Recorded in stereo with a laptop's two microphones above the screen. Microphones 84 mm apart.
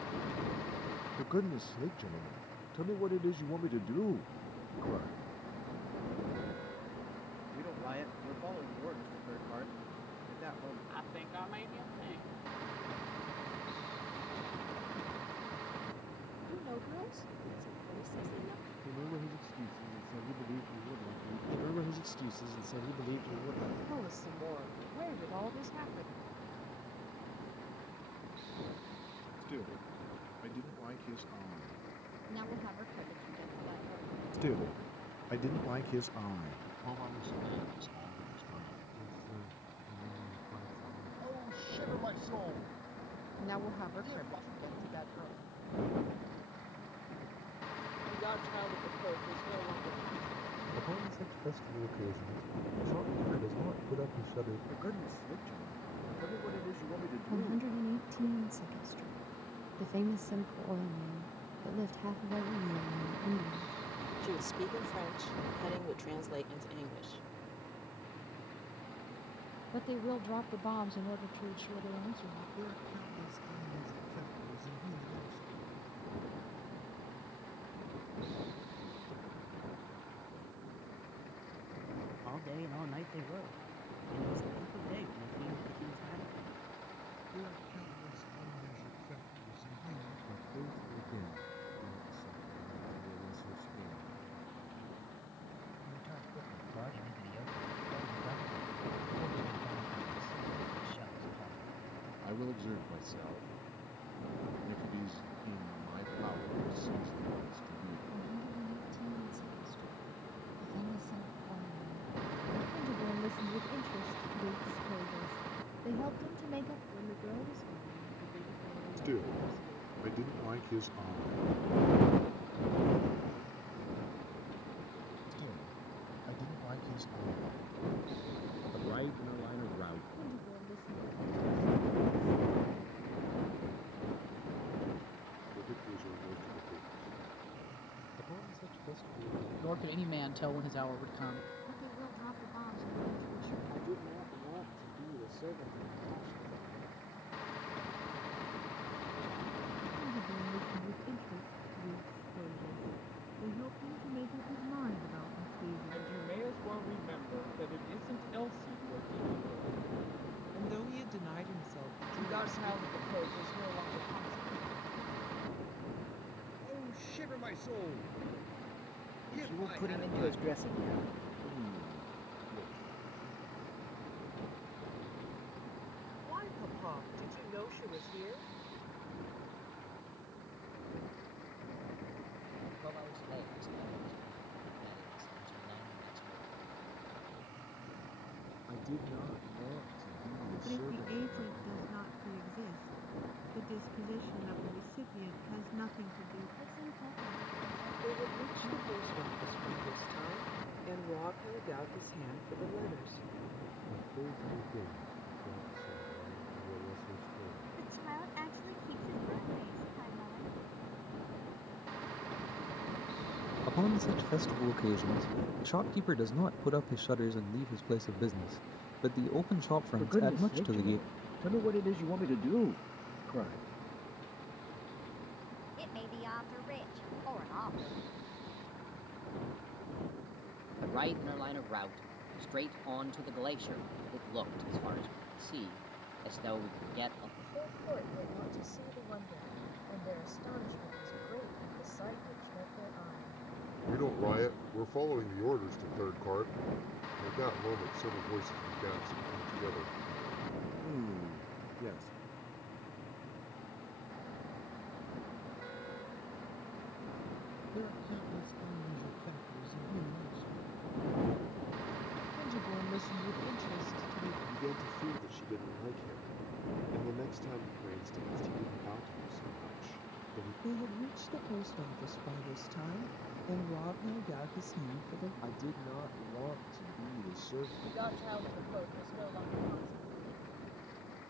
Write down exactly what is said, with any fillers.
For goodness sake, gentlemen, tell me what it is you want me to do, he cried. We don't riot. We're following orders, Mister Urquhart. At that moment, I think I made you think. You know, girls, he says he knows. He knew were his excuses and said he believed he would like me. He knew were his excuses and said he believed he would like me. Tell us some more. Where did all this happen? Still, I didn't like his, eye. Now we'll have her covered to death by her. Still, I didn't like his eye. While I was away, his eye was gone. Yes, sir. And then when he quite sorry. Oh, shiver my soul! Now we'll have her covered to death to that girl. The godchild of the Pope is no longer peaceful. Upon such festival occasions, a shopkeeper does not put up his shutters. For goodness sake, John, tell me what it is you want me to do. one hundred eighteen second Street. The famous Seneca oil man that lived half of every year in the Indians. She would speak in French, and Cutting would translate into English. But they will drop the bombs in order to ensure their own survival. There are countless enemies and predators in human history. All day and all night they rode, and it was the peak of day when they came to the king's palace. There are countless unmeasured factors in human, but both will bend beneath the suffering of the lesser scale. He returned quickly, darting into the open and throwing the gun away before he could find Alice. The shells caught her. I will exert myself, if it is in my power to seize the ones to view. one hundred eighteen second Street. The famous Seneca oil man. Winterbourne listened with interest to the exposures. They helped him to make up. When the girl was gone, the big brown Still, I didn't like his eye. Still, I didn't like his eye. A bright inner line of route. Winterbourne listened with interest. The victors are most of the papers. Upon such festival, nor could any man tell when his hour would come. But they will drop the bombs in order to ensure. I did not want to be the servant of the passions of men. Winterbourne listened with interest to the exposures. They helped him to make up his mind about Anastasia. And you may as well remember that it isn't Elsie you are dealing with. And though he had denied himself the joy the godchild of the Pope was no longer possible. Oh, shiver my soul! If you will put him into his dressing gown. Hmm. Yes. Why, Papa? Did you know she was here? Twelve hours delay was enough for his mind. That is, until nine the next morning. I did not want to be the but servant if the agent does not pre-exist, the disposition of the recipient has nothing to do. It's improper to protect. They had reached the post office by this time, and Rob held out his hand for the letters. A full day, fought sadly to a lesser scale. The child actually keeps his birthdays, cried Mother. Upon such festival occasions, the shopkeeper does not put up his shutters and leave his place of business, but the open shop fronts add much sake, to the game. Tell me what it is you want me to do, he cried. It may be author rich, or an author. But right in our line of route, straight on to the glacier, it looked, as far as we could see, as though we could get a... The whole court went out to see the wonder, and their astonishment was great at the sight which met their eye. We don't riot. We're following the orders, declared Cart. And at that moment, several voices began speaking together. Hmm, yes. There are countless unmeasured factors in human history. Winterbourne listened with interest to the... He began to fear that she didn't like him. And the next time the cranes danced, he didn't bow to her so much. That he... They had reached the post office by this time, and Rob held out his hand for the... I did not want to be the servant. The godchild of the Pope was no longer possible.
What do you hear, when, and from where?
1.2 s a man speaking: 65° left (ahead or behind)
7.5 s a man speaking: 25° right (ahead or behind)
10.9 s a woman speaking: 15° right (ahead or behind)
16.5 s a woman speaking: 70° right (ahead or behind)
18.8 s a man speaking: 20° right (ahead or behind)
21.5 s a man speaking: 60° left (ahead or behind)
23.9 s a woman speaking: 35° right (ahead or behind)
29.4 s a man speaking: 20° left (ahead or behind)
32.3 s a woman speaking: 75° right (ahead or behind)
34.3 s a man speaking: 30° left (ahead or behind)
36.8 s a man speaking: 85° right
39.0 s a man speaking: 25° right (ahead or behind)
41.2 s a man speaking: 80° right
43.4 s a woman speaking: 45° left (ahead or behind)
48.1 s a woman speaking: 85° left
50.8 s a man speaking: 50° right (ahead or behind)
54.7 s a man speaking: 30° left (ahead or behind)
57.3 s a woman speaking: 35° right (ahead or behind)
64.2 s a woman speaking: centre (ahead or behind)
69.7 s a woman speaking: 70° left (ahead or behind)
72.6 s a man speaking: 45° right (ahead or behind)
82.2 s a man speaking: 25° right (ahead or behind)
87.3 s a man speaking: 5° right (ahead or behind)
90.3 s a man speaking: 45° left (ahead or behind)
95.8 s a man speaking: 15° left (ahead or behind)
102.2 s a man speaking: 70° right (ahead or behind)
108.1 s a woman speaking: 60° right (ahead or behind)
112.7 s a woman speaking: 25° right (ahead or behind)
116.9 s a woman speaking: 5° left (ahead or behind)
119.0 s a man speaking: 35° right (ahead or behind)
125.3 s a man speaking: 60° left (ahead or behind)
128.7 s a man speaking: 85° left
130.2 s a woman speaking: 75° left (ahead or behind)
135.6 s a man speaking: 15° right (ahead or behind)
138.2 s a man speaking: 80° left
139.6 s a man speaking: 70° left (ahead or behind)
141.7 s a woman speaking: 60° left (ahead or behind)
143.7 s a man speaking: 80° right
150.0 s a woman speaking: 25° right (ahead or behind)
155.9 s a woman speaking: 10° left (ahead or behind)
160.5 s a woman speaking: centre (ahead or behind)
162.2 s a woman speaking: 50° right (ahead or behind)
166.6 s a man speaking: 5° left (ahead or behind)
169.3 s a man speaking: 25° left (ahead or behind)
171.4 s a man speaking: 50° right (ahead or behind)
176.2 s a woman speaking: 35° right (ahead or behind)
182.8 s a man speaking: 75° right (ahead or behind)
188.7 s a man speaking: 50° right (ahead or behind)
190.7 s a woman speaking: 25° right (ahead or behind)
196.6 s a woman speaking: 80° right
198.0 s a woman speaking: 20° left (ahead or behind)
203.9 s a man speaking: 75° left (ahead or behind)
207.8 s a woman speaking: 25° right (ahead or behind)
213.7 s a man speaking: 55° left (ahead or behind)
220.0 s a man speaking: 15° left (ahead or behind)
225.8 s a woman speaking: 5° right (ahead or behind)
230.8 s a man speaking: 70° right (ahead or behind)
237.4 s a woman speaking: 40° left (ahead or behind)
243.9 s a man speaking: 50° left (ahead or behind)
250.8 s a man speaking: 40° right (ahead or behind)
257.7 s a man speaking: 85° left
262.4 s a woman speaking: 50° left (ahead or behind)
264.4 s a man speaking: centre (ahead or behind)
270.6 s a woman speaking: 45° left (ahead or behind)
275.4 s a man speaking: 50° left (ahead or behind)
277.8 s a woman speaking: 60° right (ahead or behind)